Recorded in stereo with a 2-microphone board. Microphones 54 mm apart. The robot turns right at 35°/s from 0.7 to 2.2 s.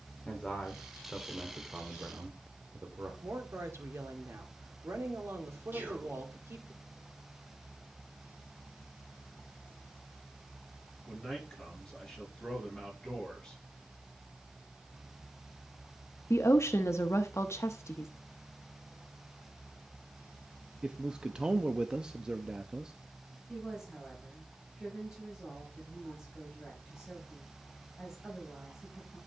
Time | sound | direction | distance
0.2 | a man speaking | 165° left | 1.8 m
3.2 | a woman speaking | 55° right (ahead or behind) | 2 m
5.7 | whispering | 40° right (ahead or behind) | 3 m
11.1 | a man speaking | 15° left (ahead or behind) | 6 m
16.3 | a woman speaking | 55° left (ahead or behind) | 0.7 m
20.8 | a man speaking | 15° right (ahead or behind) | 0.6 m
23.5 | a woman speaking | 10° right (ahead or behind) | 4 m